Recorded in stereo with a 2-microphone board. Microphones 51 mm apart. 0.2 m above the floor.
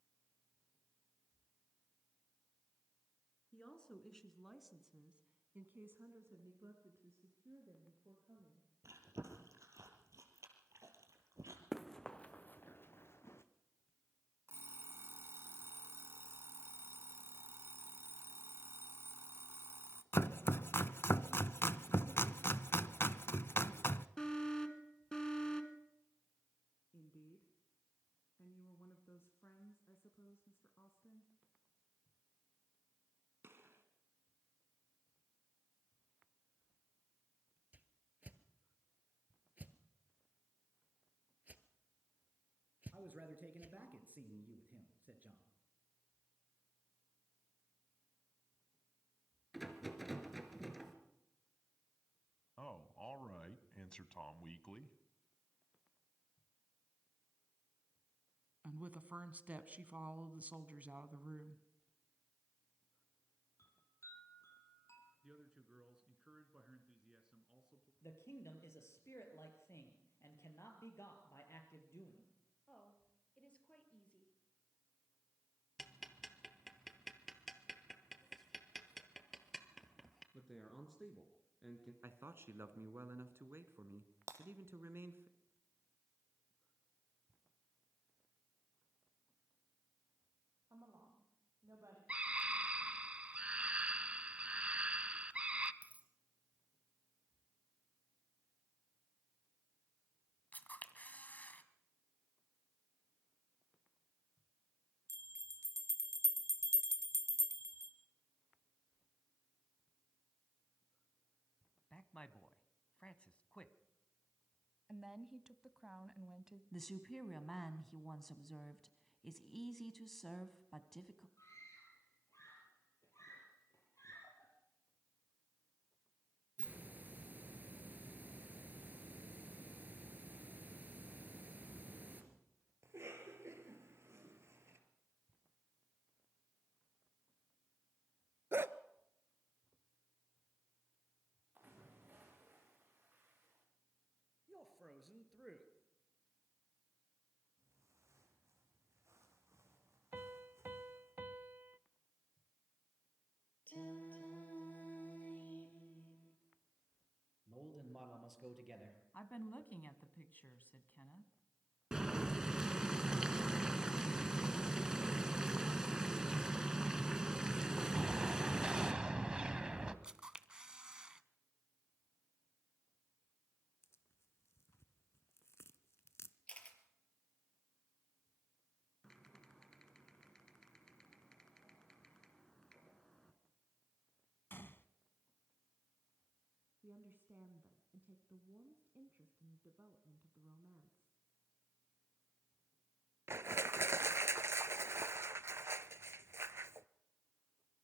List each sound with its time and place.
3.5 s a woman speaking: 20° left (ahead or behind), 3 m; by 8.7 s 65° right (ahead or behind), 5.5 m
8.8 s chewing: 75° right (ahead or behind), 3.5 m
11.7 s running footsteps: 5° right (ahead or behind), 0.9 m; by 13.4 s 60° left (ahead or behind), 1.9 m
14.5 s an alarm clock: 50° right (ahead or behind), 1.4 m
20.1 s chopping: 55° left (ahead or behind), 0.6 m
24.2 s an alarm: 15° left (ahead or behind), 1.6 m
26.9 s a woman speaking: 50° left (ahead or behind), 1.8 m
33.4 s a gunshot: 55° right (ahead or behind), 2.5 m
37.7 s a whoosh: 30° right (ahead or behind), 1.5 m
42.9 s a man speaking: 35° right (ahead or behind), 3.5 m
49.5 s a rattle: centre (ahead or behind), 3 m
52.6 s a man speaking: 20° left (ahead or behind), 1.1 m
58.6 s a woman speaking: 30° right (ahead or behind), 1.5 m
63.6 s a chime: 65° left (ahead or behind), 4 m
65.2 s a man speaking: 15° right (ahead or behind), 2 m
68.0 s a man speaking: 65° left (ahead or behind), 4.5 m
72.7 s a woman speaking: 25° left (ahead or behind), 4.5 m
75.8 s ticking: 5° left (ahead or behind), 1.8 m
80.3 s a man speaking: centre (ahead or behind), 2.5 m
82.0 s a man speaking: 50° right (ahead or behind), 1.9 m
84.3 s breaking glass: 80° right, 2.5 m
90.7 s a woman speaking: 70° right (ahead or behind), 9.5 m
92.1 s a scream: 25° right (ahead or behind), 1.2 m
95.8 s a dropped coin: 30° right (ahead or behind), 2.5 m
100.5 s a camera shutter: 35° left (ahead or behind), 1.6 m
105.1 s a bell: 75° right (ahead or behind), 1.1 m
111.9 s a man speaking: 25° left (ahead or behind), 1.1 m
114.9 s a woman speaking: 10° right (ahead or behind), 1.0 m
116.7 s a woman speaking: 10° left (ahead or behind), 1.2 m
121.4 s a scream: 80° left, 4.5 m
126.6 s a hiss: 35° right (ahead or behind), 4 m
132.8 s a cough: 60° right (ahead or behind), 4.5 m
138.5 s a dog barking: 50° right (ahead or behind), 0.7 m
141.6 s a splash: 35° right (ahead or behind), 8 m
144.5 s a man speaking: 5° right (ahead or behind), 3 m
147.6 s footsteps: 65° right (ahead or behind), 9.5 m; by 151.1 s 60° right (ahead or behind), 12 m
150.1 s a piano: 40° right (ahead or behind), 0.5 m
153.7 s singing: 35° left (ahead or behind), 2.5 m
157.5 s a man speaking: 5° right (ahead or behind), 5 m
159.1 s a woman speaking: 35° left (ahead or behind), 1.6 m
161.9 s boiling: 15° right (ahead or behind), 1.4 m
167.9 s an explosion: 20° right (ahead or behind), 1.4 m
170.0 s a camera shutter: 20° right (ahead or behind), 0.8 m
173.8 s tearing paper: 60° left (ahead or behind), 0.8 m
176.5 s a camera shutter: 25° left (ahead or behind), 3.5 m
179.0 s typing on a keyboard: 10° left (ahead or behind), 1.8 m
184.5 s a gunshot: 50° left (ahead or behind), 0.8 m
186.8 s a woman speaking: 45° right (ahead or behind), 1.6 m
193.3 s crushing: 60° right (ahead or behind), 0.5 m